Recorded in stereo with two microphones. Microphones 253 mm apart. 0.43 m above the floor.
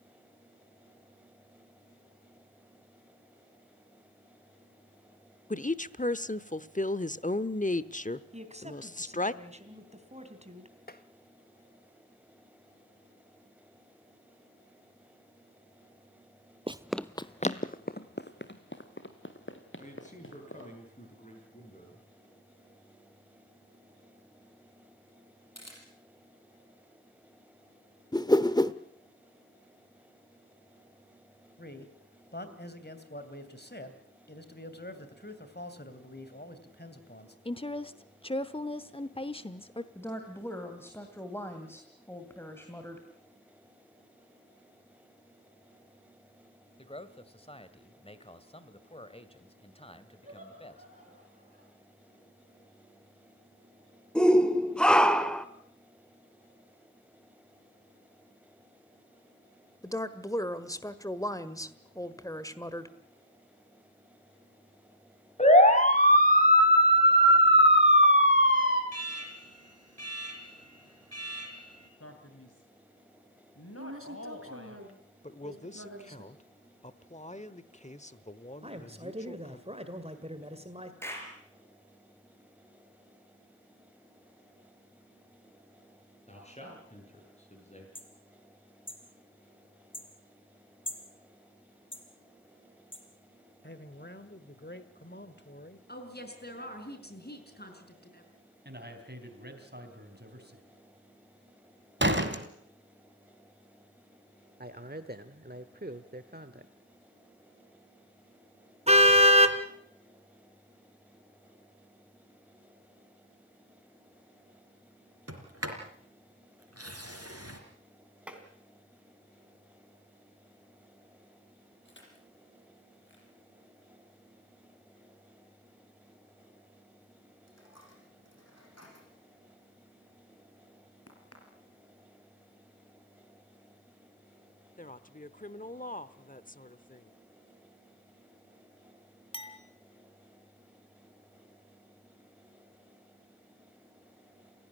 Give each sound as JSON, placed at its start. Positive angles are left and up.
{"t": 5.5, "sound": "a woman speaking", "side_deg": 30, "distance_m": 0.9}
{"t": 8.3, "sound": "a woman speaking", "side_deg": -25, "distance_m": 3.0}
{"t": 10.9, "sound": "tapping", "side_deg": 35, "distance_m": 1.1}
{"t": 16.7, "sound": "running footsteps", "side_deg": -25, "distance_m": 0.6}
{"t": 19.8, "sound": "a man speaking", "side_deg": 30, "distance_m": 8.0}
{"t": 25.6, "sound": "a camera shutter", "side_deg": 85, "distance_m": 6.5}
{"t": 28.1, "sound": "a whoosh", "side_deg": 15, "distance_m": 0.9}
{"t": 31.6, "sound": "a man speaking", "side_deg": 40, "distance_m": 3.0}
{"t": 37.5, "sound": "a woman speaking", "side_deg": 20, "distance_m": 0.8}
{"t": 40.0, "sound": "a woman speaking", "side_deg": 10, "distance_m": 2.5}
{"t": 46.8, "sound": "a man speaking", "side_deg": 25, "distance_m": 1.9}
{"t": 50.2, "sound": "laughter", "side_deg": -30, "distance_m": 7.0}
{"t": 54.1, "sound": "a shout", "side_deg": 5, "distance_m": 1.4}
{"t": 59.8, "sound": "a woman speaking", "side_deg": 15, "distance_m": 1.6}
{"t": 65.4, "sound": "a siren", "side_deg": 25, "distance_m": 3.5}
{"t": 68.9, "sound": "an alarm", "side_deg": -75, "distance_m": 4.0}
{"t": 72.0, "sound": "a man speaking", "side_deg": 70, "distance_m": 2.5}
{"t": 73.8, "sound": "a woman speaking", "side_deg": -60, "distance_m": 5.5}
{"t": 75.2, "sound": "a man speaking", "side_deg": 25, "distance_m": 1.2}
{"t": 78.6, "sound": "a man speaking", "side_deg": -25, "distance_m": 2.0}
{"t": 81.0, "sound": "a clap", "side_deg": 10, "distance_m": 5.5}
{"t": 86.3, "sound": "a man speaking", "side_deg": 25, "distance_m": 9.0}
{"t": 88.0, "sound": "hammering", "side_deg": 50, "distance_m": 3.5}
{"t": 93.6, "sound": "a man speaking", "side_deg": 45, "distance_m": 1.6}
{"t": 95.9, "sound": "a woman speaking", "side_deg": 40, "distance_m": 5.0}
{"t": 98.7, "sound": "a man speaking", "side_deg": -40, "distance_m": 4.0}
{"t": 102.0, "sound": "a door slam", "side_deg": -45, "distance_m": 2.0}
{"t": 104.6, "sound": "a man speaking", "side_deg": -40, "distance_m": 1.0}
{"t": 108.9, "sound": "a car horn", "side_deg": -25, "distance_m": 2.0}
{"t": 115.3, "sound": "a sliding door", "side_deg": -70, "distance_m": 4.0}
{"t": 118.3, "sound": "tapping", "side_deg": -5, "distance_m": 3.0}
{"t": 121.8, "sound": "crushing", "side_deg": 50, "distance_m": 6.5}
{"t": 127.5, "sound": "a dropped coin", "side_deg": 80, "distance_m": 7.0}
{"t": 131.1, "sound": "a crack", "side_deg": 70, "distance_m": 4.5}
{"t": 134.8, "sound": "a woman speaking", "side_deg": 30, "distance_m": 0.9}
{"t": 139.3, "sound": "a clink", "side_deg": 20, "distance_m": 2.5}